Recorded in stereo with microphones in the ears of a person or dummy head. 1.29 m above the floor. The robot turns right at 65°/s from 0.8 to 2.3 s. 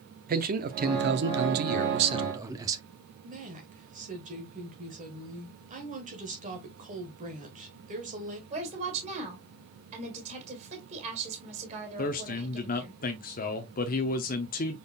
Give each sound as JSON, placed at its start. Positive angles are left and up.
{"t": 0.3, "sound": "a man speaking", "azimuth_deg": -120, "distance_m": 0.6}
{"t": 3.2, "sound": "a woman speaking", "side_deg": -40, "distance_m": 1.3}
{"t": 8.5, "sound": "a woman speaking", "side_deg": -35, "distance_m": 2.0}
{"t": 12.0, "sound": "a man speaking", "side_deg": 35, "distance_m": 0.6}